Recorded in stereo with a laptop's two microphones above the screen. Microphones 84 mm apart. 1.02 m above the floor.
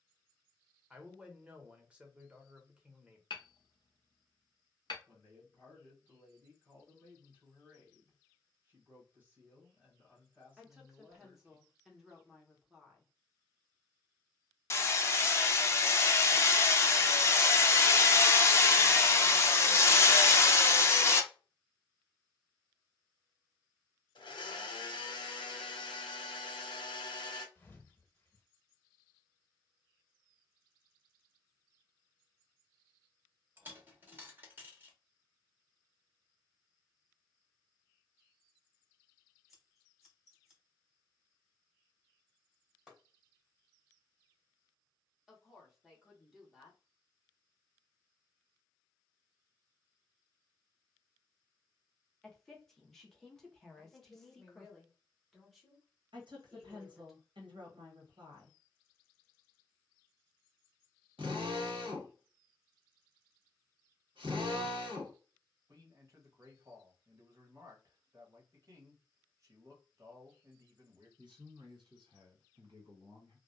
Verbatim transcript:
I will wed no one except the daughter of the king of Naples. When they had parted, the lady called a maiden to her aid. She broke the seal, and unfastening the letter... I took the, the pencil and wrote my reply. Of course, they couldn't do that. At fifteen, she came to Paris to seek me, her... really, don't you? I took the pencil and wrote my reply. Queen entered the great hall, and it was remarked that, like the king, she looked dull and even weary. He soon raised his head and gave a long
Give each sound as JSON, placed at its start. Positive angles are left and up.
{"t": 0.9, "sound": "a man speaking", "side_deg": -15, "distance_m": 0.9}
{"t": 3.3, "sound": "hammering", "side_deg": 65, "distance_m": 0.6}
{"t": 5.1, "sound": "a man speaking", "side_deg": -20, "distance_m": 1.3}
{"t": 10.6, "sound": "a woman speaking", "side_deg": -5, "distance_m": 0.8}
{"t": 14.7, "sound": "hammering", "side_deg": 35, "distance_m": 0.5}
{"t": 24.1, "sound": "a blender", "side_deg": 70, "distance_m": 0.8}
{"t": 27.6, "sound": "a thud", "side_deg": 20, "distance_m": 0.9}
{"t": 33.6, "sound": "a dropped coin", "side_deg": -25, "distance_m": 0.8}
{"t": 39.5, "sound": "scissors", "side_deg": 0, "distance_m": 1.1}
{"t": 42.9, "sound": "chopping", "side_deg": -5, "distance_m": 1.2}
{"t": 45.3, "sound": "a woman speaking", "side_deg": -5, "distance_m": 0.9}
{"t": 52.2, "sound": "a woman speaking", "side_deg": 5, "distance_m": 0.7}
{"t": 53.8, "sound": "a woman speaking", "side_deg": 0, "distance_m": 1.0}
{"t": 56.1, "sound": "a woman speaking", "side_deg": -70, "distance_m": 1.4}
{"t": 61.2, "sound": "a drill", "side_deg": -85, "distance_m": 1.3}
{"t": 65.7, "sound": "a man speaking", "side_deg": -40, "distance_m": 1.1}
{"t": 71.2, "sound": "a man speaking", "side_deg": -55, "distance_m": 1.5}